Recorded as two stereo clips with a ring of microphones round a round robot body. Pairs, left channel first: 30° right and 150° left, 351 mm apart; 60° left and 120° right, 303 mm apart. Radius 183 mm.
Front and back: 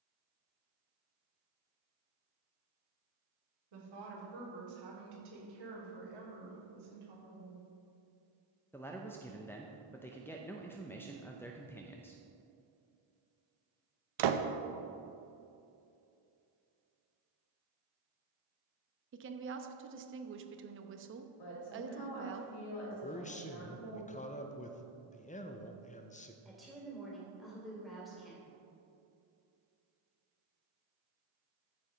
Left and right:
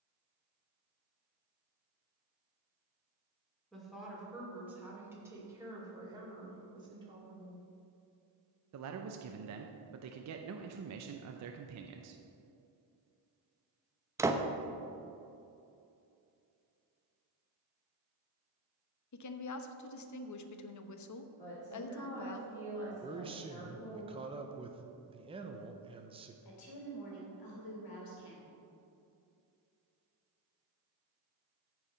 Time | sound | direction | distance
3.7 | a woman speaking | 150° left | 3 m
8.7 | a man speaking | 115° right | 0.7 m
14.2 | a door slam | 160° left | 0.8 m
19.1 | a woman speaking | 90° left | 0.9 m
21.4 | a woman speaking | 20° right | 3 m
23.0 | a man speaking | 70° right | 0.8 m
26.4 | a woman speaking | 60° left | 3 m